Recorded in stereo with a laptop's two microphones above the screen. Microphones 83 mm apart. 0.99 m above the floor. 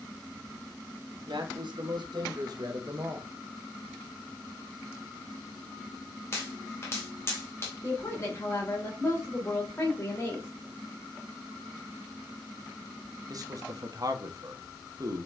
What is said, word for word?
Matt was the most dangerous red of them all. The appointment, however, left most of the world frankly amazed. This was the photographer who,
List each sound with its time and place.
1.3 s a man speaking: 70° right (ahead or behind), 1.8 m; by 3.3 s 30° right (ahead or behind), 1.2 m
6.3 s a pop: 30° left (ahead or behind), 2.5 m
7.8 s a woman speaking: 35° left (ahead or behind), 3 m
13.3 s a man speaking: 50° right (ahead or behind), 1.1 m